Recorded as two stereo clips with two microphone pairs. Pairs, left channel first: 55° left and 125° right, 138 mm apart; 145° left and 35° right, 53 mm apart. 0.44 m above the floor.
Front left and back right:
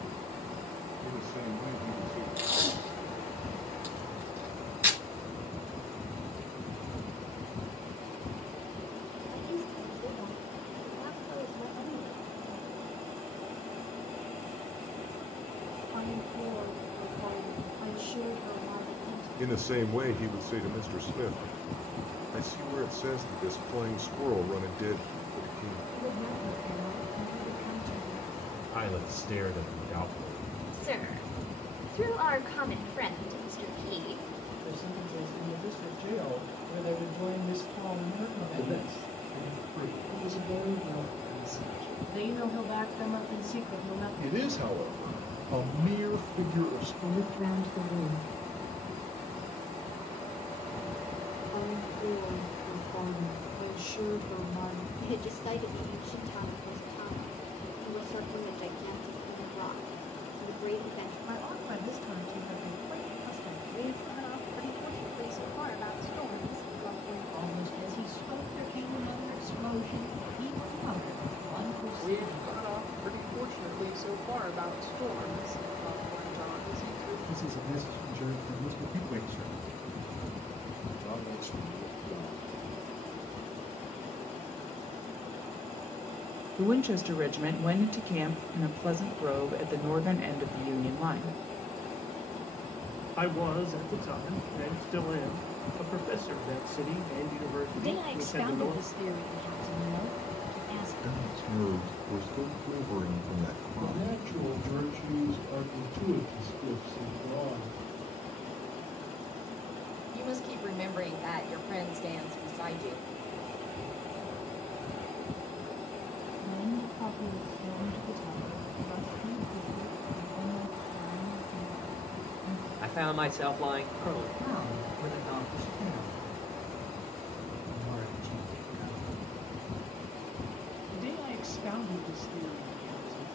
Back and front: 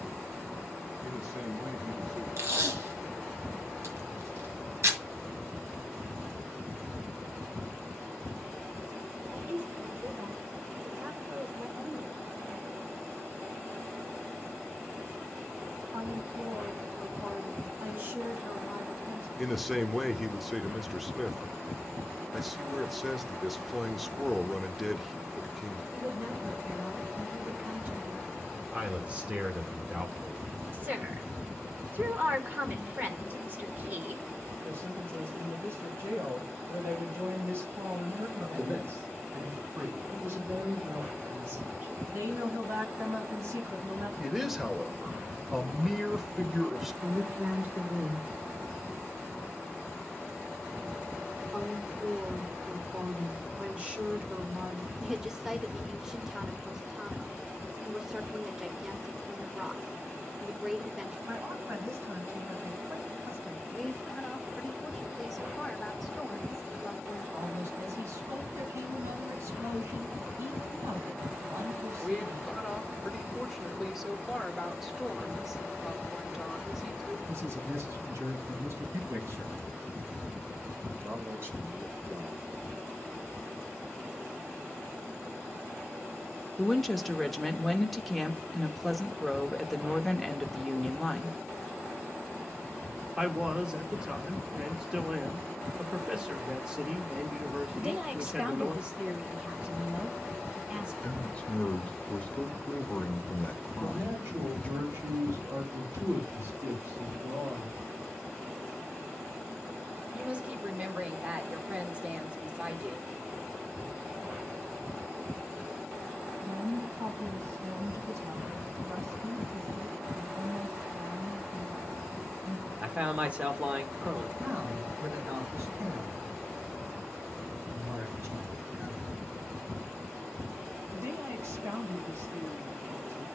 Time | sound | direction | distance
1.0 | a man speaking | 65° right | 3 m
2.4 | tape being pulled | 55° right | 2.0 m
9.3 | a woman speaking | 5° right | 1.6 m
15.9 | a woman speaking | 80° right | 3 m
19.4 | a man speaking | 125° right | 0.8 m
25.9 | a woman speaking | 75° right | 1.4 m
28.7 | a man speaking | 10° right | 1.2 m
30.7 | a woman speaking | 15° right | 1.6 m
34.6 | a woman speaking | 20° right | 2 m
38.4 | a man speaking | 75° right | 3.5 m
40.1 | a woman speaking | 60° right | 5 m
42.1 | a woman speaking | 30° right | 3.5 m
44.2 | a man speaking | 115° right | 1.3 m
47.0 | a woman speaking | 25° right | 1.1 m
51.5 | a woman speaking | 20° left | 1.6 m
55.0 | a woman speaking | 45° left | 1.1 m
61.3 | a woman speaking | 65° right | 3 m
63.7 | a woman speaking | 80° left | 0.7 m
67.3 | a man speaking | 50° right | 4 m
72.0 | a woman speaking | 115° right | 1.3 m
77.3 | a man speaking | 55° right | 3 m
81.0 | a man speaking | 15° right | 1.9 m
86.6 | a woman speaking | 135° right | 0.8 m
93.2 | a man speaking | 10° left | 1.0 m
97.8 | a woman speaking | 95° right | 1.9 m
101.0 | a man speaking | 165° right | 1.2 m
103.8 | a man speaking | 60° right | 6.5 m
110.1 | a woman speaking | 45° right | 1.0 m
116.4 | a woman speaking | 20° right | 3 m
122.8 | a man speaking | 60° right | 0.9 m
124.4 | a man speaking | 60° right | 4 m
130.9 | a woman speaking | 35° right | 2.5 m